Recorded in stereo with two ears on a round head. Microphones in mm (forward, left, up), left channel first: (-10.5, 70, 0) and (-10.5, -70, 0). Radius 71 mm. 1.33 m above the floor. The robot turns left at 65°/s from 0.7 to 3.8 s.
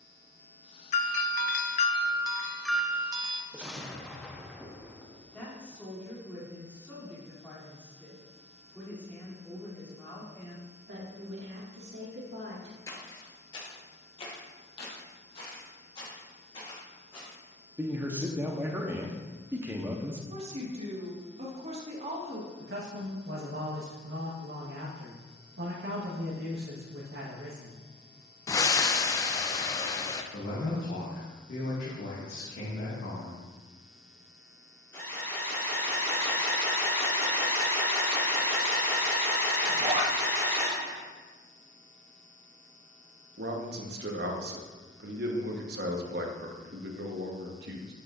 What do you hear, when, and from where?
0.9 s a doorbell: 115° left, 0.6 m; by 3.4 s 45° right, 0.6 m
3.5 s an explosion: 15° right (ahead or behind), 0.9 m; by 5.8 s 5° left (ahead or behind), 0.9 m
5.3 s a woman speaking: 10° left (ahead or behind), 3 m
10.9 s a woman speaking: 85° right, 1.9 m
12.9 s footsteps: 20° left (ahead or behind), 1.4 m; by 17.3 s 35° left (ahead or behind), 5 m
17.8 s a man speaking: 15° right (ahead or behind), 0.8 m
20.3 s a woman speaking: 45° right (ahead or behind), 1.7 m
22.6 s a man speaking: 75° right (ahead or behind), 1.2 m
28.5 s breathing: 20° left (ahead or behind), 0.5 m
30.3 s a man speaking: 80° left, 1.8 m
34.9 s an alarm: 15° left (ahead or behind), 3 m
39.7 s a zipper: 30° right (ahead or behind), 0.8 m
43.4 s a man speaking: 75° right (ahead or behind), 1.1 m